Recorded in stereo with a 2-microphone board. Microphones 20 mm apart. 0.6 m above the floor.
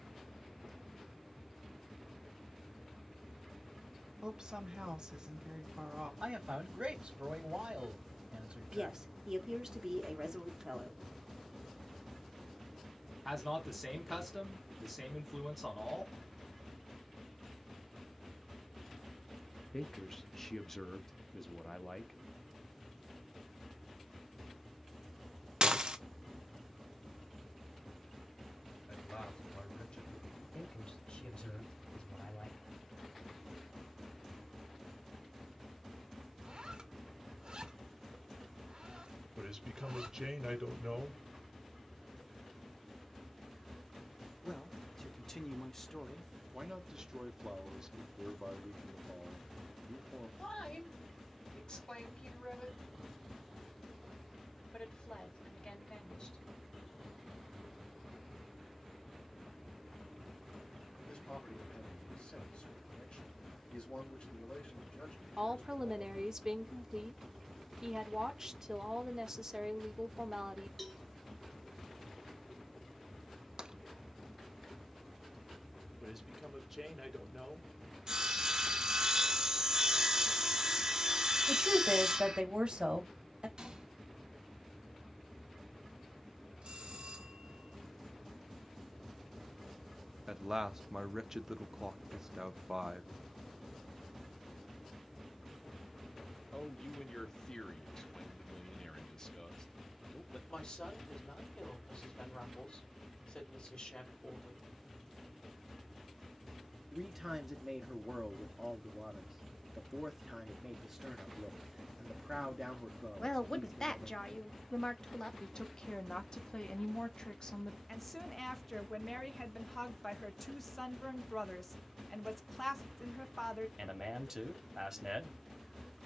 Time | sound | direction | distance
4.2 | a woman speaking | 40° right (ahead or behind) | 1.5 m
6.2 | a man speaking | 70° right (ahead or behind) | 2.0 m
8.7 | a woman speaking | 35° right (ahead or behind) | 1.3 m
13.2 | a man speaking | 5° right (ahead or behind) | 1.7 m
19.7 | a man speaking | 20° left (ahead or behind) | 0.5 m
25.6 | dishes clattering | 45° right (ahead or behind) | 0.8 m
28.9 | a man speaking | 45° left (ahead or behind) | 3 m
30.5 | a man speaking | 50° left (ahead or behind) | 3 m
36.4 | a zipper | 45° right (ahead or behind) | 1.1 m
39.4 | a man speaking | 35° right (ahead or behind) | 1.5 m
44.4 | a man speaking | 25° left (ahead or behind) | 0.8 m
46.5 | a man speaking | 30° right (ahead or behind) | 0.8 m
50.4 | a woman speaking | 45° left (ahead or behind) | 3 m
54.7 | a woman speaking | 45° left (ahead or behind) | 2.5 m
61.1 | a man speaking | 65° left (ahead or behind) | 2.5 m
65.4 | a woman speaking | 25° right (ahead or behind) | 0.9 m
70.8 | a cowbell | centre (ahead or behind) | 1.2 m
73.6 | tapping | 50° right (ahead or behind) | 0.8 m
76.0 | a man speaking | 20° right (ahead or behind) | 1.3 m
78.1 | sawing | 35° right (ahead or behind) | 1.3 m
81.5 | a woman speaking | 55° right (ahead or behind) | 2 m
83.6 | a gunshot | 50° right (ahead or behind) | 1.8 m
86.6 | a bell | 65° right (ahead or behind) | 1.5 m
90.3 | a man speaking | 25° right (ahead or behind) | 0.6 m
96.5 | a man speaking | 35° left (ahead or behind) | 0.9 m
100.5 | a woman speaking | 50° left (ahead or behind) | 3 m
106.9 | a man speaking | 10° right (ahead or behind) | 0.8 m
113.2 | a woman speaking | 30° left (ahead or behind) | 0.7 m
115.4 | a woman speaking | 40° left (ahead or behind) | 1.0 m
117.9 | a woman speaking | 5° left (ahead or behind) | 0.9 m
123.8 | a man speaking | 15° right (ahead or behind) | 1.4 m